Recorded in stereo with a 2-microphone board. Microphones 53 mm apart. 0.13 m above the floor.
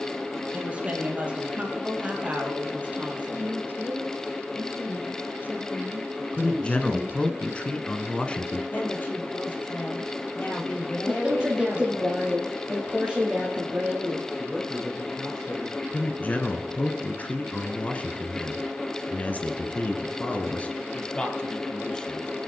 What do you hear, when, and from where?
0.5 s a woman speaking: 30° right (ahead or behind), 4 m
3.4 s a woman speaking: 35° right (ahead or behind), 2.5 m
6.3 s a man speaking: 20° left (ahead or behind), 1.2 m
8.7 s a woman speaking: 35° left (ahead or behind), 3.5 m
11.1 s a woman speaking: 15° right (ahead or behind), 3 m
14.4 s a man speaking: 15° left (ahead or behind), 6.5 m
15.9 s a man speaking: 30° left (ahead or behind), 1.8 m
20.9 s a man speaking: 15° left (ahead or behind), 3 m